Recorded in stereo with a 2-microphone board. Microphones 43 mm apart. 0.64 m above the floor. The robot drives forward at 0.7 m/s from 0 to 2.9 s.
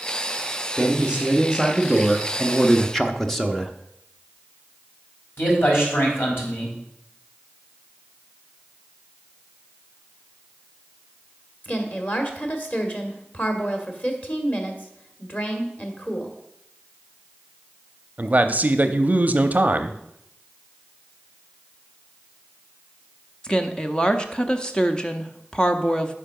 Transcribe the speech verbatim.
Then he stood inside the door and ordered a chocolate soda. Give thy strength unto me. Skin a large cut of sturgeon, parboil for fifteen minutes, drain and cool. I'm glad to see that you lose no time. Skin a large cut of sturgeon, parboil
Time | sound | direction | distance
0.8 | a man speaking | 5° left (ahead or behind) | 1.5 m
5.4 | a man speaking | 75° left (ahead or behind) | 4.5 m
11.6 | a woman speaking | 40° left (ahead or behind) | 1.6 m
18.2 | a man speaking | 40° right (ahead or behind) | 0.6 m
23.4 | a woman speaking | 20° left (ahead or behind) | 0.8 m